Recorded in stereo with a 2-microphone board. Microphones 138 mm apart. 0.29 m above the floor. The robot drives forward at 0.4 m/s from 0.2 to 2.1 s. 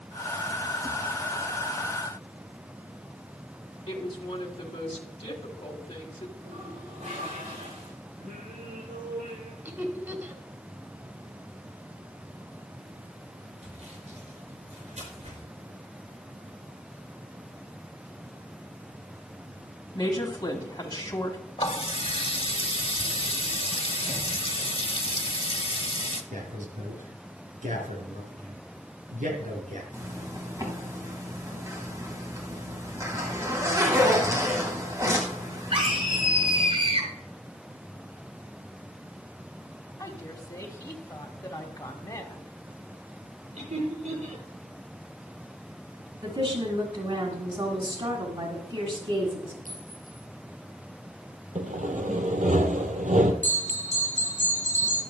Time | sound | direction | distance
3.9 | a woman speaking | 40° left (ahead or behind) | 1.8 m
6.4 | a toilet flushing | 65° right (ahead or behind) | 5.5 m
8.2 | singing | 85° right | 7 m
9.7 | laughter | 15° right (ahead or behind) | 1.8 m
13.6 | sawing | 60° right (ahead or behind) | 5 m
19.9 | a woman speaking | 30° left (ahead or behind) | 1.9 m
21.6 | a running tap | 45° left (ahead or behind) | 0.9 m
26.3 | a man speaking | 70° right (ahead or behind) | 4 m
29.9 | a zipper | 25° right (ahead or behind) | 2.5 m
35.7 | a scream | 50° right (ahead or behind) | 2 m
40.0 | a woman speaking | 25° left (ahead or behind) | 1.4 m
43.6 | laughter | 60° right (ahead or behind) | 5.5 m
46.2 | a woman speaking | 40° right (ahead or behind) | 1.6 m
49.6 | a clink | 80° right | 4.5 m
51.5 | sawing | 70° right (ahead or behind) | 1.3 m
53.4 | a bell | 75° right (ahead or behind) | 5 m